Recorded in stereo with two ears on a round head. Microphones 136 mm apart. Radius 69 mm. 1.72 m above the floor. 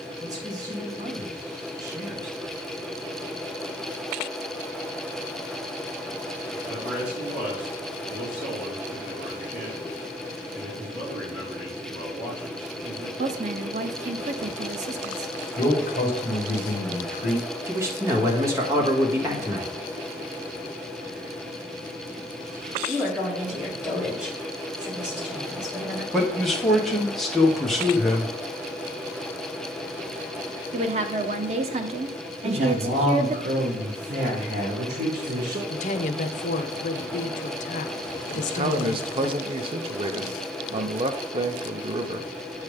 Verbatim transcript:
Let's consume flavor. Cheers. Never ask me what. We'll sell it whenever we can. And if his mother remembered it, well, watch it. Postman and wife came quickly to assist us. Your customer was in the retreat. He wished to know whether Mister Arbor would be back tonight. You are going into your dotage, said Missus Jenkins. But misfortune still pursued him. He would have her one day's hunting, and she had secured the curly fair hair, which reached to the short canyon that formed when it began to attack. This town is pleasantly situated on the left bank of the river.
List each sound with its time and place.
0.2 s a man speaking: 25° right (ahead or behind), 1.6 m
6.5 s a man speaking: 10° right (ahead or behind), 3.5 m
13.2 s a woman speaking: 45° right (ahead or behind), 0.6 m
15.6 s a man speaking: 55° left (ahead or behind), 1.8 m
17.7 s a man speaking: 20° right (ahead or behind), 1.9 m
22.9 s a woman speaking: 5° right (ahead or behind), 4 m
26.1 s a man speaking: centre (ahead or behind), 1.3 m
30.7 s a woman speaking: 40° right (ahead or behind), 0.7 m
32.4 s a man speaking: 55° right (ahead or behind), 1.4 m
35.7 s a woman speaking: 50° left (ahead or behind), 0.7 m
38.4 s a man speaking: 35° right (ahead or behind), 0.6 m